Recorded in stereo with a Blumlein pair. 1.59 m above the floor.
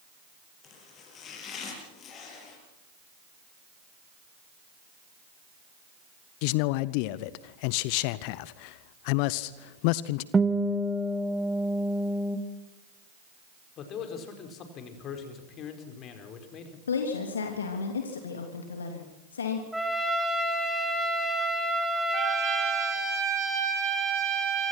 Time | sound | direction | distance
0.6 | chopping | 30° left | 8 m
6.4 | a man speaking | 45° left | 0.7 m
10.3 | a guitar | 10° right | 2 m
13.8 | a man speaking | 35° left | 5 m
16.9 | a woman speaking | 65° left | 3 m
19.7 | a trumpet | straight ahead | 4.5 m
22.1 | a trumpet | 30° right | 7.5 m